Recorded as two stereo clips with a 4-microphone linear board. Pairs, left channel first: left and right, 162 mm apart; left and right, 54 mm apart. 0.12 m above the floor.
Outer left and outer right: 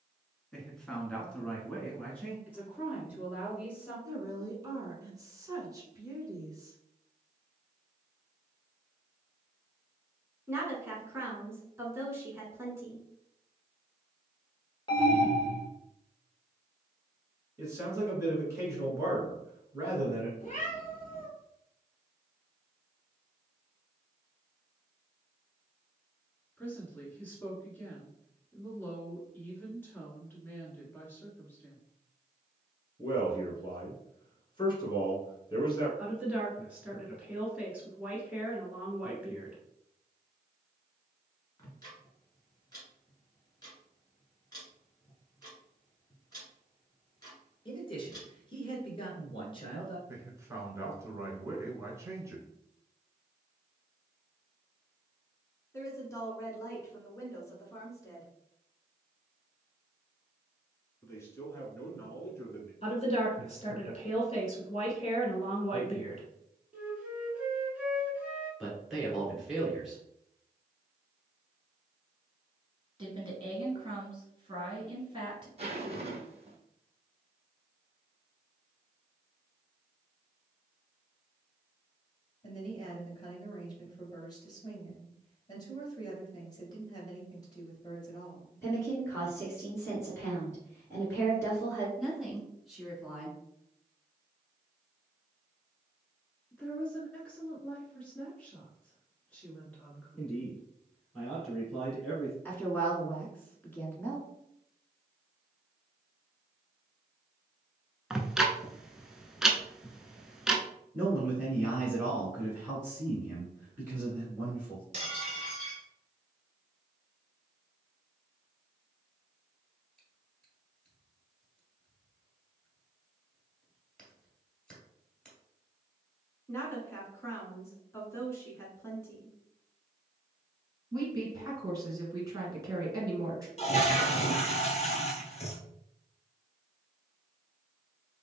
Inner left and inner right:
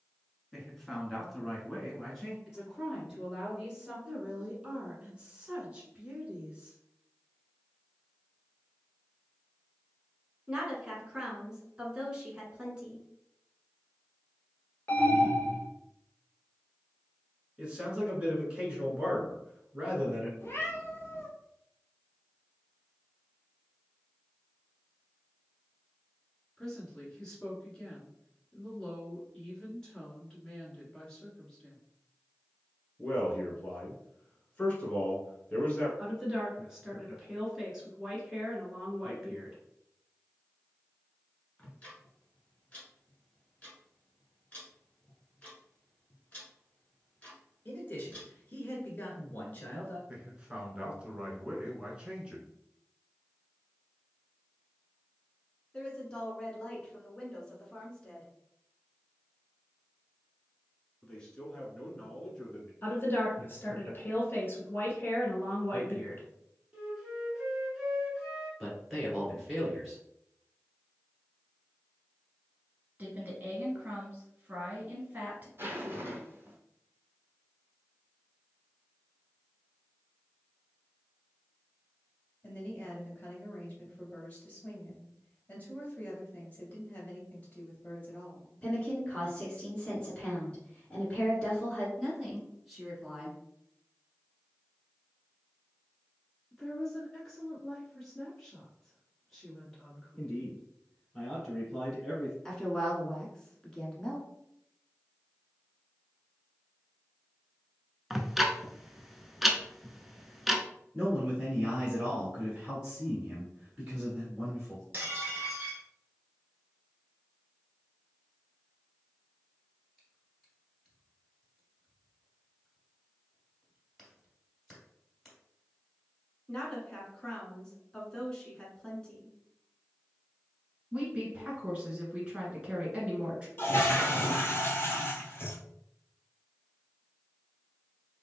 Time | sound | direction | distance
0.5 | a man speaking | 5° left (ahead or behind) | 1.1 m
2.5 | a woman speaking | 10° right (ahead or behind) | 2.0 m
4.0 | a woman speaking | 20° right (ahead or behind) | 1.1 m
10.5 | a woman speaking | 15° right (ahead or behind) | 1.2 m
14.9 | an alarm | 30° left (ahead or behind) | 1.3 m
17.6 | a man speaking | 20° right (ahead or behind) | 1.6 m
20.4 | a cat meowing | 45° left (ahead or behind) | 1.2 m
26.6 | a woman speaking | 10° left (ahead or behind) | 1.4 m
33.0 | a man speaking | 30° left (ahead or behind) | 1.3 m
36.0 | a woman speaking | 10° right (ahead or behind) | 1.5 m
41.6 | ticking | 25° left (ahead or behind) | 1.6 m
47.6 | a man speaking | 30° left (ahead or behind) | 1.3 m
50.1 | a man speaking | 20° right (ahead or behind) | 1.1 m
55.7 | a woman speaking | 20° left (ahead or behind) | 1.2 m
61.0 | a man speaking | 15° left (ahead or behind) | 1.1 m
62.8 | a woman speaking | 35° left (ahead or behind) | 1.9 m
66.7 | a flute | 10° right (ahead or behind) | 1.1 m
68.6 | a man speaking | centre (ahead or behind) | 1.9 m
73.0 | a woman speaking | 30° right (ahead or behind) | 1.6 m
75.6 | a zipper | 40° right (ahead or behind) | 0.9 m
82.4 | a woman speaking | 25° left (ahead or behind) | 1.9 m
88.6 | a woman speaking | 15° left (ahead or behind) | 1.4 m
92.0 | a woman speaking | centre (ahead or behind) | 1.3 m
96.5 | a woman speaking | 5° left (ahead or behind) | 1.3 m
100.2 | a man speaking | centre (ahead or behind) | 1.9 m
102.5 | a woman speaking | 15° left (ahead or behind) | 1.2 m
108.1 | ticking | 5° right (ahead or behind) | 0.5 m
110.9 | a man speaking | 15° right (ahead or behind) | 1.4 m
114.9 | dishes clattering | 40° right (ahead or behind) | 1.1 m
120.0 | chewing | 5° left (ahead or behind) | 1.8 m
126.5 | a woman speaking | 15° left (ahead or behind) | 1.2 m
130.9 | a woman speaking | 25° right (ahead or behind) | 1.5 m
133.6 | a toilet flushing | 45° left (ahead or behind) | 0.7 m